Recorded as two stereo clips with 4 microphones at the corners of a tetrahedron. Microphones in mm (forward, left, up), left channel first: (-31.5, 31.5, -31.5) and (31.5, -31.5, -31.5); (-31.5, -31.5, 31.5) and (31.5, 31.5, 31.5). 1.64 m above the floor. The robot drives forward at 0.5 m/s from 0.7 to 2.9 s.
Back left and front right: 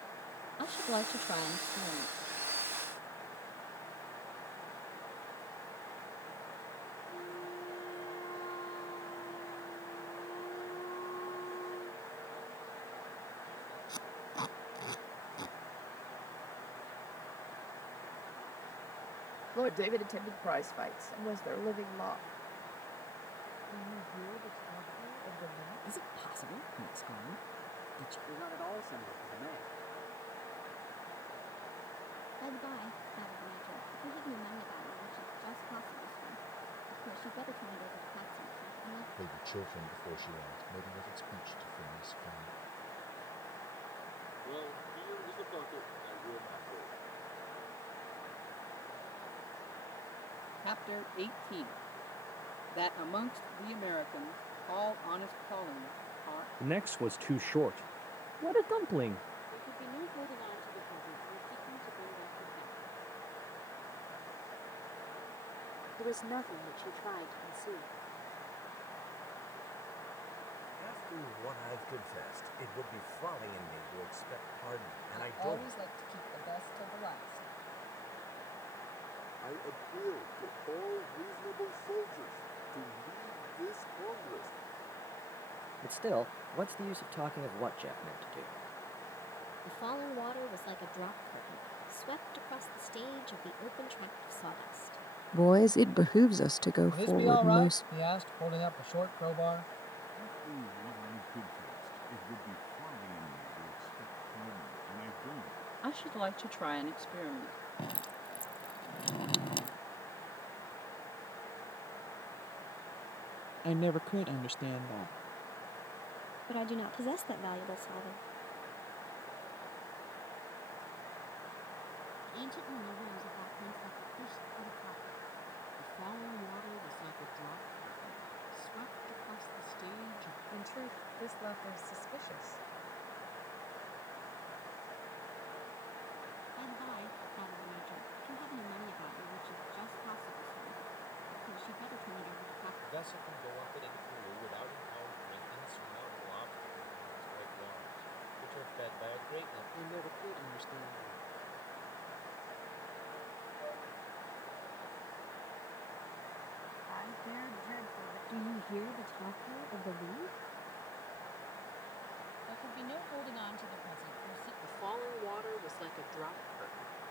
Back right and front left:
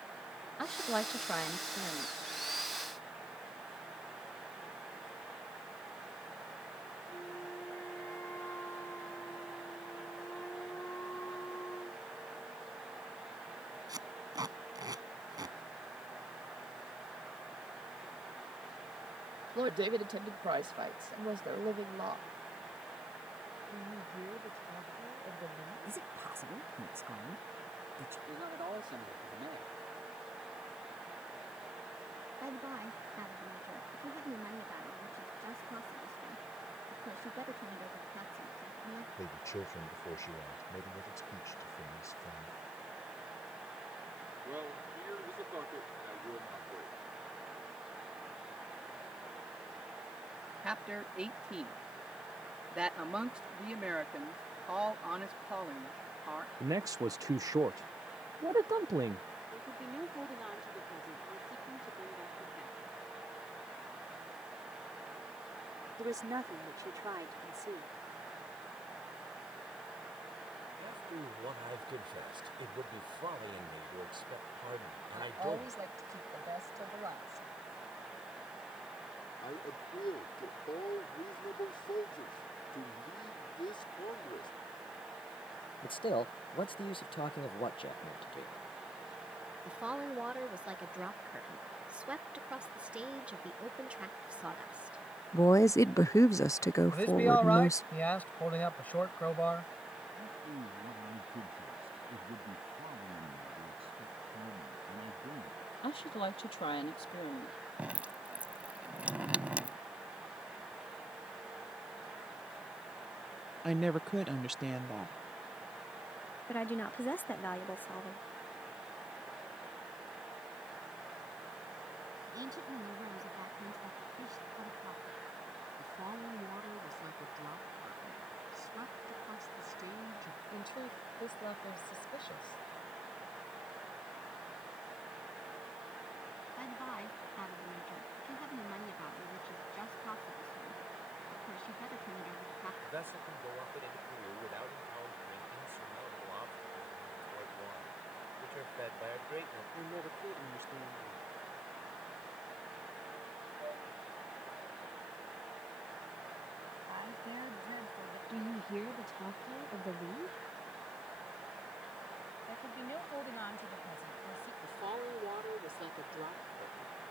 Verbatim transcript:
I should like to try an experiment. Lord David attended prize fights and was their living law. Can you hear the talking of the men? Is it possible? He exclaimed. It's not at all similar to the men. By the by, added the Major, if you have any money about it, which is just possible, sir, of course you'd better turn it over to Patsy this afternoon. Lady Chiltern, before she went, made a little speech to Phineas Finn. Well, here is a bucket, as you're my boy. Chapter eighteen. That amongst the Americans, all honest callings are... The next was too short. What a dumpling! There could be no holding on to the present or seeking to bring back the past. There was nothing which he tried to conceal. After what I've confessed, it would be folly in me to expect pardon, and I, I don't... always like to keep the best till the last. I appeal to all reasonable soldiers to lead this Congress. But still, what's the use of talking of what Jack meant to do? The falling water was like a drop curtain, swept across the stage of the open track of sawdust. Boys, it behooves us to go forward. Will this be all right? Most... he asked, holding up a short crowbar. After what I've confessed, it would be folly in me to expect pardon, and I don't. I should like to try an experiment. I never could understand that. But I do not possess that valuable solvent. Ancient maneuvers of that hint that the fish of the prophet. The falling water was like a drop curtain, swept across the stage. In truth, this look is suspicious. By the by, added the Major, if you have any money about you, which is just possible, sir, of course you'd better turn it over to Patsy. The vessel can go up at any career without encountering insurmountable obstacles in its white waters, which are fed by a great number. We never could understand them. I fear dreadfully. Do you hear the talking of the lead? There could be no holding on to the present or seek. The falling water was like a drop curtain,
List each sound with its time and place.
0.6 s a woman speaking: 140° left; by 2.1 s 150° left
7.1 s a flute: 160° left
13.9 s tape being pulled: 95° left
19.6 s a woman speaking: 75° left
23.7 s a woman speaking: 105° left
25.9 s a man speaking: 110° left
28.3 s a man speaking: 75° left
32.4 s a woman speaking: 105° left
39.2 s a man speaking: 170° left
44.4 s a man speaking: 115° left
50.6 s a man speaking: 125° left
56.6 s a man speaking: 15° left
59.5 s a woman speaking: 130° left
66.0 s a woman speaking: 95° left
70.8 s a man speaking: 75° left
75.1 s a woman speaking: 100° left
79.4 s a man speaking: 165° right
85.8 s a man speaking: 115° right
89.7 s a woman speaking: 125° left
95.3 s a woman speaking: 175° left
96.9 s a man speaking: 150° left
100.1 s a man speaking: 45° left
105.8 s a woman speaking: 145° right
107.8 s dripping: 120° left
113.6 s a woman speaking: 130° left
116.5 s a woman speaking: 155° left
122.3 s a woman speaking: 95° left
125.8 s a woman speaking: 100° left
130.5 s a woman speaking: 165° right
136.6 s a woman speaking: 150° left
142.8 s a man speaking: 110° left
149.7 s a woman speaking: 110° left
153.6 s a flute: 85° left
156.9 s a woman speaking: 80° left
158.3 s a woman speaking: 135° left
162.5 s a woman speaking: 160° left
164.6 s a woman speaking: 40° left